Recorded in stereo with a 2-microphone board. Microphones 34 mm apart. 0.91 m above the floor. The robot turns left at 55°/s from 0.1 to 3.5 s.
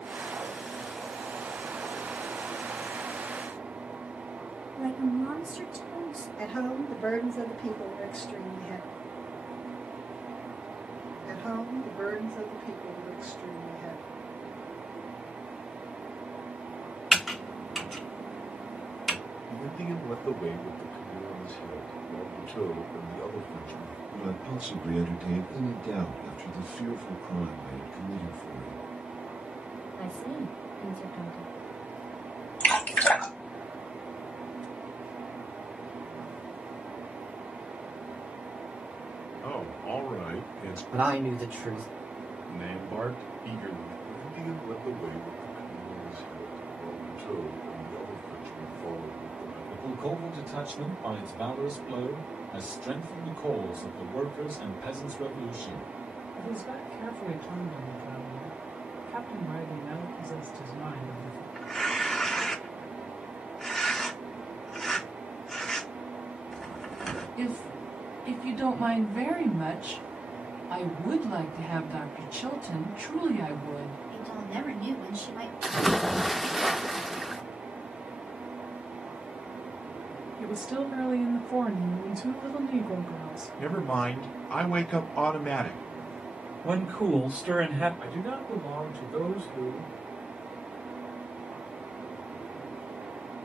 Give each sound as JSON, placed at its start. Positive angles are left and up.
{"t": 4.8, "sound": "a woman speaking", "side_deg": -65, "distance_m": 1.9}
{"t": 6.4, "sound": "a woman speaking", "side_deg": 35, "distance_m": 0.9}
{"t": 11.3, "sound": "a woman speaking", "side_deg": -40, "distance_m": 1.5}
{"t": 17.1, "sound": "typing on a keyboard", "side_deg": 0, "distance_m": 0.9}
{"t": 19.5, "sound": "a man speaking", "side_deg": 45, "distance_m": 0.7}
{"t": 24.1, "sound": "a man speaking", "side_deg": -45, "distance_m": 1.4}
{"t": 30.0, "sound": "a woman speaking", "side_deg": 50, "distance_m": 1.1}
{"t": 32.6, "sound": "dripping", "side_deg": 70, "distance_m": 0.9}
{"t": 39.4, "sound": "a man speaking", "side_deg": 55, "distance_m": 0.6}
{"t": 40.9, "sound": "a man speaking", "side_deg": -75, "distance_m": 0.9}
{"t": 42.5, "sound": "a man speaking", "side_deg": -65, "distance_m": 1.0}
{"t": 44.0, "sound": "a man speaking", "side_deg": -60, "distance_m": 1.7}
{"t": 49.7, "sound": "a man speaking", "side_deg": -45, "distance_m": 1.8}
{"t": 56.4, "sound": "a woman speaking", "side_deg": -65, "distance_m": 0.9}
{"t": 61.5, "sound": "tearing paper", "side_deg": 15, "distance_m": 0.6}
{"t": 67.4, "sound": "a woman speaking", "side_deg": -70, "distance_m": 1.9}
{"t": 74.1, "sound": "a woman speaking", "side_deg": -60, "distance_m": 1.2}
{"t": 75.6, "sound": "a splash", "side_deg": -5, "distance_m": 0.5}
{"t": 80.4, "sound": "a woman speaking", "side_deg": -25, "distance_m": 0.7}
{"t": 83.6, "sound": "a man speaking", "side_deg": 35, "distance_m": 0.6}
{"t": 86.6, "sound": "a man speaking", "side_deg": -35, "distance_m": 1.6}
{"t": 88.0, "sound": "a man speaking", "side_deg": -55, "distance_m": 1.5}